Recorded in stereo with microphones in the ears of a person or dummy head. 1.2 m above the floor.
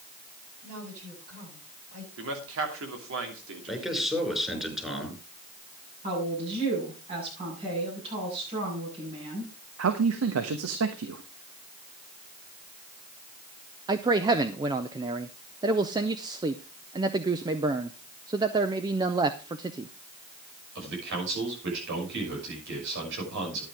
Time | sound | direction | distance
0.6 | a woman speaking | 40° right (ahead or behind) | 9.5 m
2.2 | a man speaking | 70° right (ahead or behind) | 3 m
3.7 | a man speaking | 5° left (ahead or behind) | 5.5 m
6.0 | a woman speaking | 30° right (ahead or behind) | 8.5 m
9.8 | a man speaking | 90° right | 1.1 m
13.9 | a man speaking | 20° right (ahead or behind) | 0.5 m
20.8 | a man speaking | 60° right (ahead or behind) | 6.5 m